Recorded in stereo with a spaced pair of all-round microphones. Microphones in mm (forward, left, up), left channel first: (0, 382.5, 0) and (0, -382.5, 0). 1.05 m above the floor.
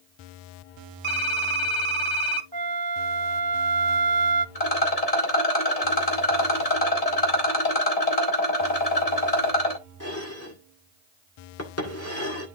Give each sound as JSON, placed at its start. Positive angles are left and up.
{"t": 1.0, "sound": "typing on a keyboard", "side_deg": -35, "distance_m": 1.0}
{"t": 2.5, "sound": "a flute", "side_deg": -30, "distance_m": 1.0}
{"t": 4.5, "sound": "a rattle", "side_deg": 45, "distance_m": 2.0}
{"t": 10.0, "sound": "dishes clattering", "side_deg": 15, "distance_m": 1.6}